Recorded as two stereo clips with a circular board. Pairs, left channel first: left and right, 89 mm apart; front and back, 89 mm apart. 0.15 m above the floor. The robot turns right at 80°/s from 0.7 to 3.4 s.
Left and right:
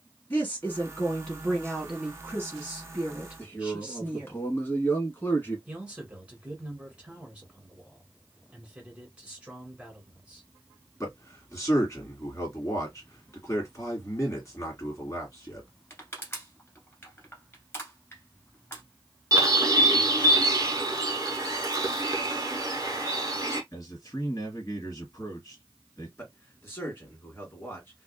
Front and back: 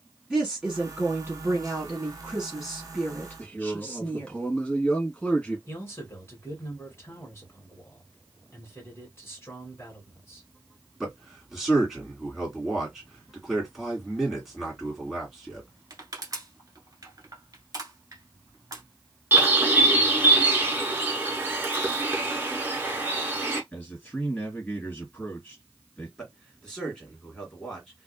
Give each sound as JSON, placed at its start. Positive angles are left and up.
{"t": 0.3, "sound": "a woman speaking", "azimuth_deg": 110, "distance_m": 1.1}
{"t": 3.4, "sound": "a man speaking", "azimuth_deg": 60, "distance_m": 1.2}
{"t": 5.7, "sound": "a man speaking", "azimuth_deg": -25, "distance_m": 1.6}
{"t": 11.0, "sound": "a man speaking", "azimuth_deg": 95, "distance_m": 1.9}
{"t": 15.9, "sound": "crushing", "azimuth_deg": 145, "distance_m": 1.2}
{"t": 19.3, "sound": "a bird", "azimuth_deg": -120, "distance_m": 0.8}
{"t": 23.7, "sound": "a man speaking", "azimuth_deg": 60, "distance_m": 2.0}
{"t": 26.2, "sound": "a man speaking", "azimuth_deg": 70, "distance_m": 1.7}